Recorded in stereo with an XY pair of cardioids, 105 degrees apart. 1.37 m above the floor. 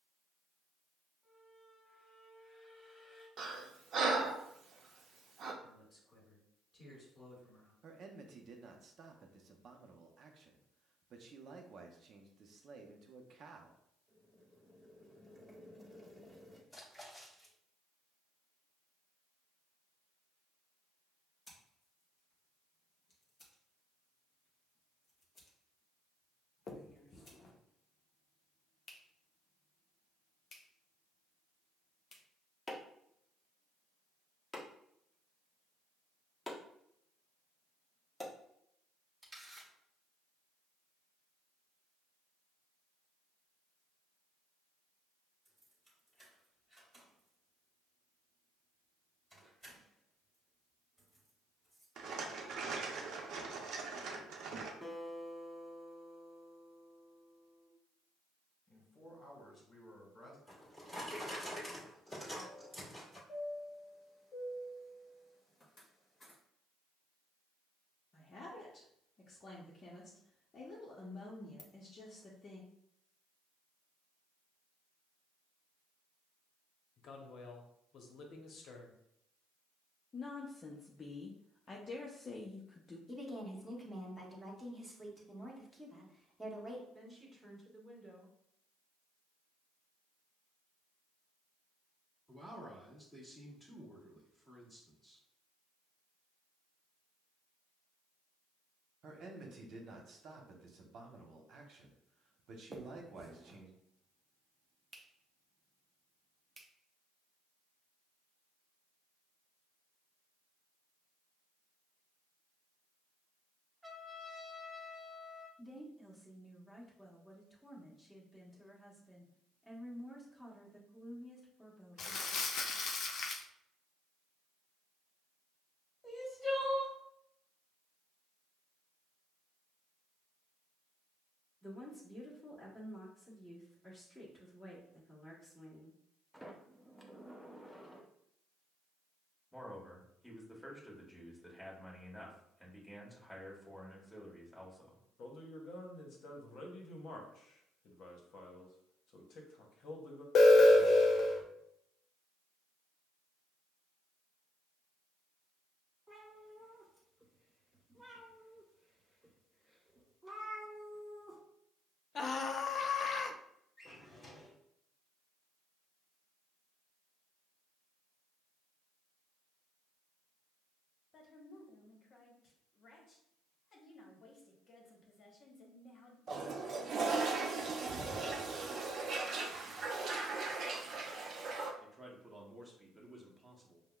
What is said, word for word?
Her lips quivered. Tears flowed from her eyes. Her enmity did not stop at this abominable action, but she likewise changed the slave into a cow. We were abreast. I have it, exclaimed the chemist. A little ammonia is just the thing. Gunwale was lipping astern. Nonsense, B. I dare say you could do... He began his new command by directing his fleet to the north of Cuba, there to wait. Then she turned to the window. To our eyes, they seem too orderly, for instance. Her enmity did not stop at this abominable action, but she likewise changed... Dame Ilse knew right well what a torment she had been to her husband, and remorse caught her the gloomiest foreboding. Please don't! The once beautiful ebon locks of youth are streaked with weight like a lark's wing. Moreover, he was the first of the Jews that had money enough, and began to hire foreign auxiliaries also. Shoulder your gun and stand ready to march, advised Files. So Tick-Tock held the gun. But her mother only cried, "Wretch, have you not wasted goods and possessions and now..." They tried to put on more speed, but it was impossible.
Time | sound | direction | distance
1.2 | a squeak | 10° right | 1.8 m
3.4 | breathing | 60° right | 0.7 m
5.6 | a man speaking | 30° left | 1.8 m
7.8 | a man speaking | 55° right | 0.5 m
14.1 | boiling | 10° right | 1.6 m
16.7 | a splash | 20° left | 1.7 m
21.5 | scissors | 40° left | 1.3 m
26.7 | a finger snap | 50° left | 0.6 m
32.7 | chopping | 15° left | 1.1 m
39.2 | a camera shutter | 10° right | 1.5 m
45.5 | keys jangling | 10° right | 1.9 m
52.0 | a rattle | 70° right | 0.6 m
54.8 | a guitar | straight ahead | 1.3 m
58.7 | a man speaking | 35° left | 1.8 m
60.5 | a drawer | 10° left | 1.7 m
63.3 | a chime | 30° left | 1.3 m
68.1 | a woman speaking | 40° left | 0.8 m
71.6 | a ringtone | 45° left | 0.7 m
77.0 | a man speaking | 65° left | 0.8 m
80.1 | a woman speaking | 35° left | 0.5 m
83.1 | a woman speaking | 5° right | 1.3 m
86.9 | a woman speaking | 15° right | 1.8 m
92.3 | a man speaking | 5° right | 1.6 m
99.0 | a man speaking | 60° right | 0.9 m
102.7 | a finger snap | 25° right | 0.7 m
113.8 | a trumpet | 10° right | 1.4 m
115.6 | a woman speaking | 5° left | 1.3 m
122.0 | crumpling | 60° left | 0.6 m
126.0 | crying | 20° left | 1.8 m
131.6 | a woman speaking | straight ahead | 1.6 m
136.3 | a sliding door | 5° right | 0.7 m
139.5 | a man speaking | 5° left | 1.4 m
145.2 | a man speaking | 65° left | 0.9 m
150.3 | an alarm | 65° left | 0.7 m
156.1 | a cat meowing | 15° right | 1.8 m
162.2 | a scream | 40° left | 0.5 m
163.8 | a drawer | 25° left | 1.7 m
171.1 | a woman speaking | 45° left | 1.1 m
176.3 | a toilet flushing | 50° right | 0.5 m
181.8 | a man speaking | 15° right | 0.9 m